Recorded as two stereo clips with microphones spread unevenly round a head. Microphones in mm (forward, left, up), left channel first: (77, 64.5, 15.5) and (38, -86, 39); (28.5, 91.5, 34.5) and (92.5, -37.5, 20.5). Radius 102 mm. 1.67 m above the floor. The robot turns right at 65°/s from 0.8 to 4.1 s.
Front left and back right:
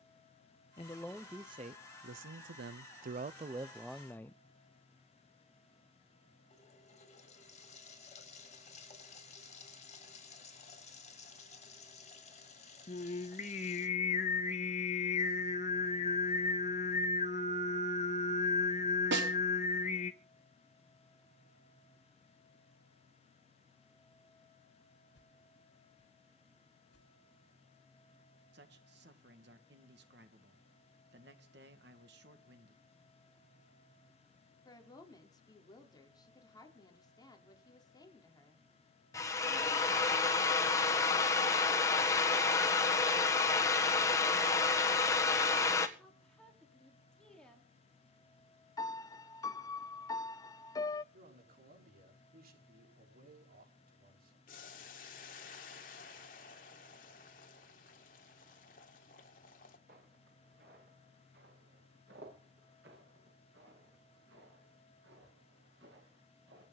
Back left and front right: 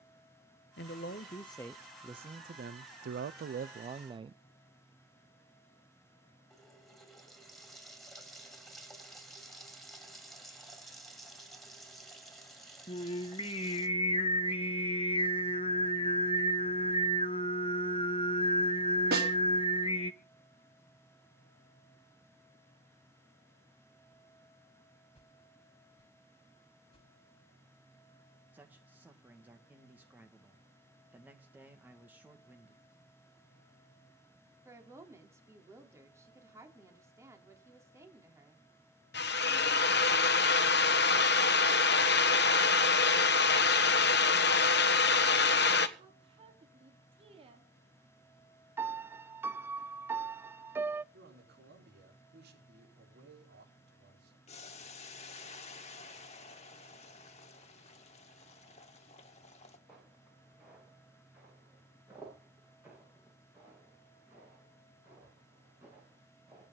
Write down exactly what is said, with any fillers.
and alone do sit, listening to them throughout the livelong night. Such sufferings are indescribable. The next day I was short-winded. For a moment, bewildered, she could hardly understand what he was saying to her. How perfectly dear! You're on the Columbia. We should be a way off at once.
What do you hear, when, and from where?
0.8 s a man speaking: 140° left, 0.7 m; by 4.4 s 5° right, 0.7 m
6.5 s a running tap: 30° left, 7 m
12.9 s singing: 120° left, 0.9 m
19.1 s a snare drum: 100° right, 4.5 m
25.1 s a whoosh: 70° left, 3 m
28.5 s a man speaking: 145° right, 1.9 m
34.6 s a woman speaking: 10° left, 4 m
39.1 s a drill: 155° left, 1.3 m
46.0 s a woman speaking: 10° right, 3 m
48.8 s a piano: 10° left, 0.5 m
51.1 s a man speaking: 80° right, 5 m
54.5 s boiling: 120° left, 1.6 m
59.9 s footsteps: 150° right, 7 m; by 66.6 s 140° right, 15 m